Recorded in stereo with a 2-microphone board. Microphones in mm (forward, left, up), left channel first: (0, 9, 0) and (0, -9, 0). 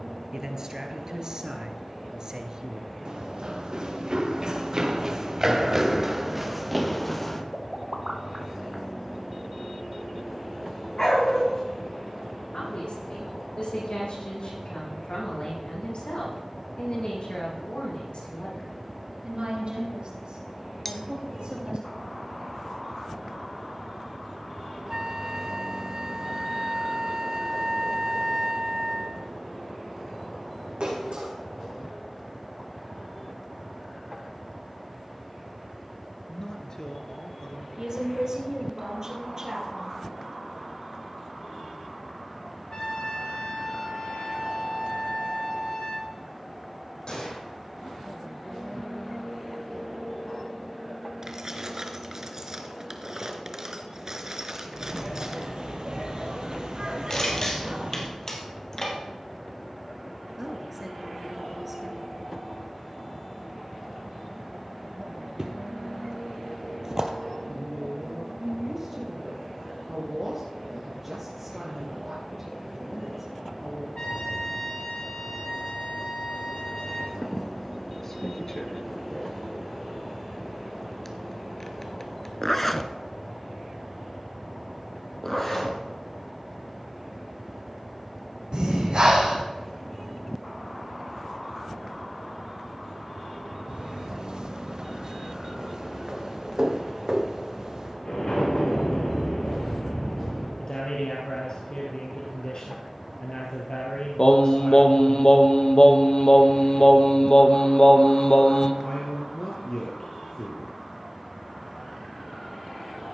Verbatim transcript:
He then strapped it to his side and said he would. Obviously, the suggestion should come from a layman himself, in the nature of warnings to others. In my ingenuousness, I hope so as Not until all other. He is imprisoned in Bonjin Chapel. Oh, he said he would be able to spend it. You used to know a water just standing out of things. Squeaky chair. Detonating apparatus appeared to be in good condition. An active battery. Boom, boom, boom, boom, boom, boom, boom, boom, boom. I am not yet through.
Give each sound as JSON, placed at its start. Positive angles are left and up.
{"t": 0.3, "sound": "a man speaking", "side_deg": -35, "distance_m": 1.6}
{"t": 3.0, "sound": "running footsteps", "side_deg": -55, "distance_m": 3.0}
{"t": 7.5, "sound": "a pop", "side_deg": -10, "distance_m": 2.0}
{"t": 11.0, "sound": "a dog barking", "side_deg": 30, "distance_m": 4.0}
{"t": 12.5, "sound": "a woman speaking", "side_deg": 75, "distance_m": 6.0}
{"t": 19.2, "sound": "a woman speaking", "side_deg": -70, "distance_m": 5.5}
{"t": 20.9, "sound": "cutlery clinking", "side_deg": 10, "distance_m": 0.9}
{"t": 24.9, "sound": "a flute", "side_deg": -40, "distance_m": 0.7}
{"t": 30.8, "sound": "a splash", "side_deg": -80, "distance_m": 5.0}
{"t": 36.3, "sound": "a man speaking", "side_deg": 35, "distance_m": 1.6}
{"t": 37.8, "sound": "a woman speaking", "side_deg": -35, "distance_m": 3.0}
{"t": 42.7, "sound": "a trumpet", "side_deg": 55, "distance_m": 6.5}
{"t": 47.1, "sound": "a gunshot", "side_deg": 55, "distance_m": 3.5}
{"t": 51.2, "sound": "keys jangling", "side_deg": -35, "distance_m": 1.2}
{"t": 54.7, "sound": "laughter", "side_deg": -55, "distance_m": 3.0}
{"t": 57.1, "sound": "crushing", "side_deg": 30, "distance_m": 3.5}
{"t": 60.4, "sound": "a woman speaking", "side_deg": -10, "distance_m": 1.7}
{"t": 65.4, "sound": "a thud", "side_deg": -35, "distance_m": 1.4}
{"t": 67.5, "sound": "a woman speaking", "side_deg": -15, "distance_m": 3.5}
{"t": 74.0, "sound": "a trumpet", "side_deg": 70, "distance_m": 3.5}
{"t": 77.2, "sound": "a squeak", "side_deg": 20, "distance_m": 1.2}
{"t": 82.4, "sound": "a zipper", "side_deg": 10, "distance_m": 0.7}
{"t": 85.2, "sound": "a zipper", "side_deg": 15, "distance_m": 2.5}
{"t": 88.5, "sound": "breathing", "side_deg": -50, "distance_m": 4.0}
{"t": 93.7, "sound": "footsteps", "side_deg": -60, "distance_m": 1.3}
{"t": 98.0, "sound": "an explosion", "side_deg": 70, "distance_m": 6.5}
{"t": 100.6, "sound": "a man speaking", "side_deg": 55, "distance_m": 2.0}
{"t": 104.2, "sound": "singing", "side_deg": 50, "distance_m": 1.4}
{"t": 108.8, "sound": "a man speaking", "side_deg": 40, "distance_m": 2.0}